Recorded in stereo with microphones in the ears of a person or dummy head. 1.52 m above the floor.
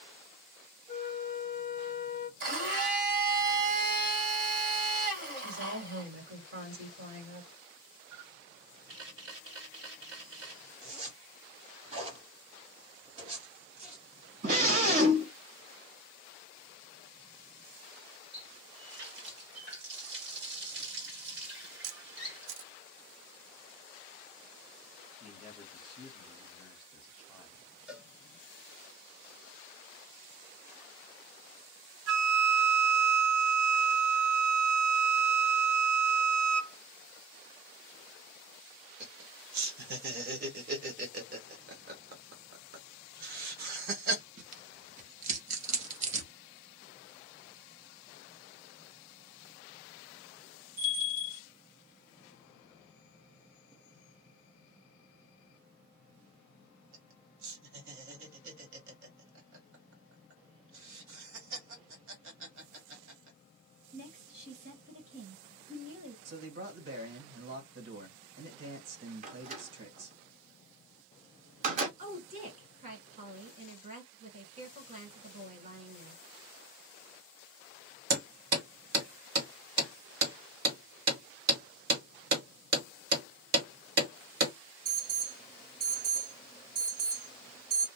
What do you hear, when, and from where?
0.9 s a flute: 45° left (ahead or behind), 0.6 m
2.4 s a blender: 55° right (ahead or behind), 1.9 m
5.4 s a woman speaking: 65° right (ahead or behind), 1.6 m
8.1 s a camera shutter: 85° right, 1.6 m
10.8 s a zipper: 35° right (ahead or behind), 1.0 m
14.4 s a scream: 50° right (ahead or behind), 0.9 m
18.3 s a running tap: 65° right (ahead or behind), 1.9 m
21.8 s a camera shutter: 75° right (ahead or behind), 0.6 m
25.2 s a man speaking: 5° left (ahead or behind), 1.0 m
27.9 s a cowbell: 5° right (ahead or behind), 0.7 m
32.1 s a flute: 60° right (ahead or behind), 0.6 m
39.0 s laughter: 55° right (ahead or behind), 0.8 m
44.4 s tearing paper: 45° right (ahead or behind), 0.8 m
50.8 s a bell: 40° right (ahead or behind), 1.0 m
56.9 s laughter: 80° right, 1.6 m
63.9 s a woman speaking: 50° right (ahead or behind), 1.6 m
66.2 s a man speaking: 65° right (ahead or behind), 1.5 m
69.2 s a door slam: 45° right (ahead or behind), 0.6 m
72.0 s a woman speaking: 50° right (ahead or behind), 1.5 m
78.1 s hammering: 70° right (ahead or behind), 1.3 m
84.8 s an alarm: 60° right (ahead or behind), 1.4 m